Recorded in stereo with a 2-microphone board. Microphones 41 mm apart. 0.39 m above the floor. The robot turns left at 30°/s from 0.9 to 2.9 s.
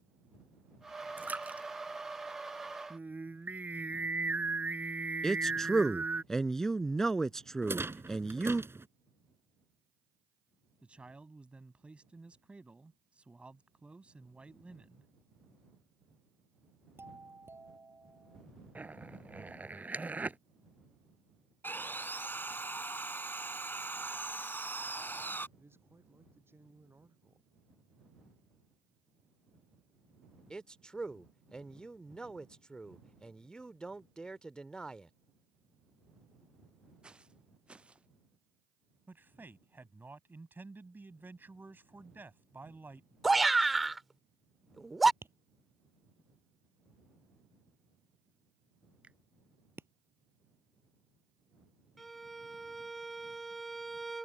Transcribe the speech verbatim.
It's true, and you know it's true, and you... The child was then placed in his cradle, swathed close in white linen. It is quite like the genuine article. It's true, and you know it's true, and you don't dare to deny it. But fate had not intended the adventurers for death by light. What?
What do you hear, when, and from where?
1.2 s a splash: 50° right (ahead or behind); by 1.7 s 35° right (ahead or behind)
2.9 s singing: 45° right (ahead or behind)
5.2 s a man speaking: 10° left (ahead or behind)
7.6 s a rattle: 75° right (ahead or behind)
10.8 s a man speaking: 30° right (ahead or behind)
17.0 s a doorbell: 70° right (ahead or behind)
18.8 s a zipper: 40° right (ahead or behind)
21.6 s sawing: 60° left (ahead or behind)
25.6 s a man speaking: 70° right (ahead or behind)
30.5 s a man speaking: 20° left (ahead or behind)
37.0 s footsteps: 25° right (ahead or behind); by 38.1 s 30° right (ahead or behind)
39.1 s a man speaking: 55° right (ahead or behind)
43.2 s a shout: centre (ahead or behind)
45.2 s tapping: 70° right (ahead or behind)
49.0 s a finger snap: 30° right (ahead or behind)
52.0 s a violin: 5° left (ahead or behind)